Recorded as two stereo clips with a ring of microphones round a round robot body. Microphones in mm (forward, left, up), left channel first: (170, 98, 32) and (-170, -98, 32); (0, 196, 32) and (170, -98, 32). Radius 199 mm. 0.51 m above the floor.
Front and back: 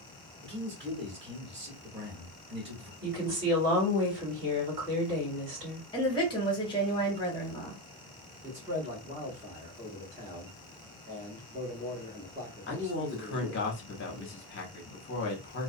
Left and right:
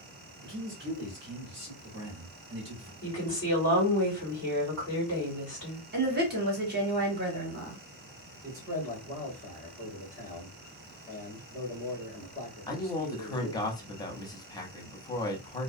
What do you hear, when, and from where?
0.4 s a man speaking: 100° right, 1.3 m
3.0 s a woman speaking: 165° right, 1.8 m
5.9 s a woman speaking: 35° right, 1.1 m
8.4 s a man speaking: 95° right, 1.0 m
12.7 s a man speaking: 50° left, 0.9 m